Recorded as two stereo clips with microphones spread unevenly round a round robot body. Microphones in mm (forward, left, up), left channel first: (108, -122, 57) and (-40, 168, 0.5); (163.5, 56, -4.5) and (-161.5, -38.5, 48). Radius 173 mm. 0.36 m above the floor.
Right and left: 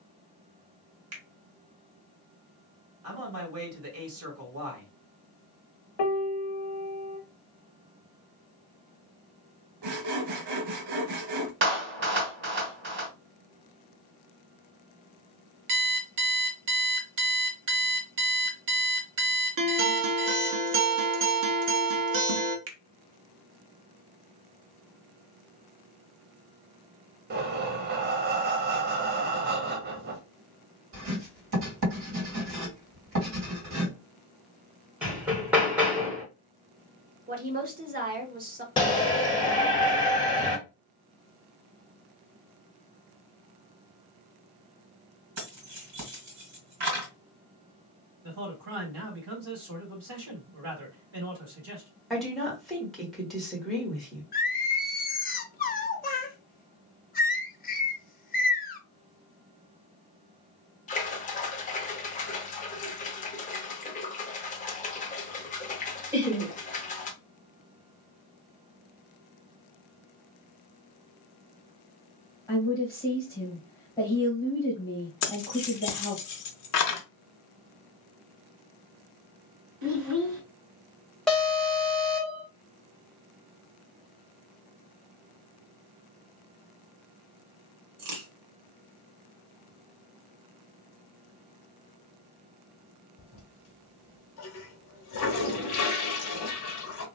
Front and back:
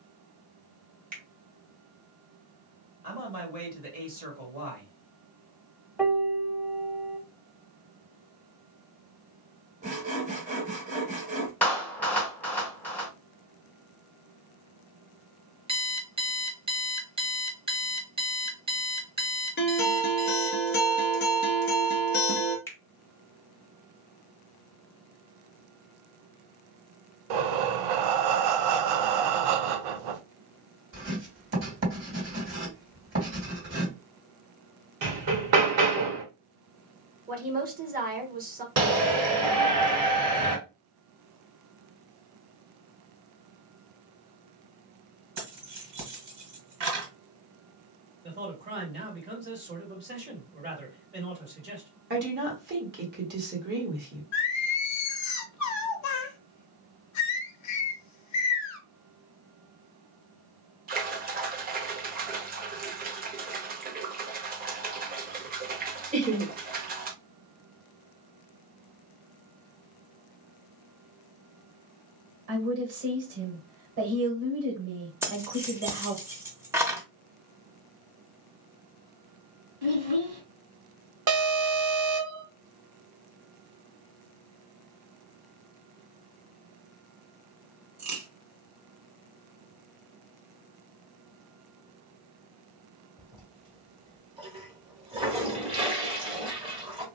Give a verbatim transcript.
I'm on my way to the A Circle. Why? What he most desired was something. The thought of crime now becomes a sort of obsession, or rather, an auto-suggestion. I do not think it could disagree with you. I would have seized him, but he eluded me and quitted the house.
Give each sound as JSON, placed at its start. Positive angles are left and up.
{"t": 1.1, "sound": "a finger snap", "azimuth_deg": 130, "distance_m": 1.5}
{"t": 3.0, "sound": "a man speaking", "azimuth_deg": 130, "distance_m": 1.8}
{"t": 6.0, "sound": "a piano", "azimuth_deg": -70, "distance_m": 0.8}
{"t": 9.8, "sound": "sawing", "azimuth_deg": 125, "distance_m": 0.8}
{"t": 11.6, "sound": "a clap", "azimuth_deg": 90, "distance_m": 1.0}
{"t": 15.7, "sound": "an alarm clock", "azimuth_deg": 120, "distance_m": 1.1}
{"t": 19.6, "sound": "a guitar", "azimuth_deg": 80, "distance_m": 0.8}
{"t": 22.7, "sound": "a finger snap", "azimuth_deg": 90, "distance_m": 1.0}
{"t": 27.3, "sound": "breathing", "azimuth_deg": 175, "distance_m": 0.5}
{"t": 30.9, "sound": "writing", "azimuth_deg": 140, "distance_m": 2.0}
{"t": 35.0, "sound": "hammering", "azimuth_deg": -170, "distance_m": 1.3}
{"t": 37.3, "sound": "a woman speaking", "azimuth_deg": 135, "distance_m": 1.0}
{"t": 38.8, "sound": "a shout", "azimuth_deg": -145, "distance_m": 2.0}
{"t": 45.4, "sound": "keys jangling", "azimuth_deg": 155, "distance_m": 2.5}
{"t": 48.2, "sound": "a man speaking", "azimuth_deg": 140, "distance_m": 2.0}
{"t": 52.1, "sound": "a woman speaking", "azimuth_deg": 180, "distance_m": 1.3}
{"t": 54.3, "sound": "singing", "azimuth_deg": 5, "distance_m": 0.7}
{"t": 60.9, "sound": "a splash", "azimuth_deg": -120, "distance_m": 0.6}
{"t": 66.1, "sound": "laughter", "azimuth_deg": 140, "distance_m": 0.9}
{"t": 72.5, "sound": "a woman speaking", "azimuth_deg": -145, "distance_m": 1.5}
{"t": 75.2, "sound": "keys jangling", "azimuth_deg": -70, "distance_m": 0.7}
{"t": 79.8, "sound": "a child speaking", "azimuth_deg": 145, "distance_m": 2.0}
{"t": 81.3, "sound": "an alarm", "azimuth_deg": -165, "distance_m": 0.8}
{"t": 88.0, "sound": "a crack", "azimuth_deg": 150, "distance_m": 1.4}
{"t": 93.2, "sound": "a toilet flushing", "azimuth_deg": -85, "distance_m": 1.0}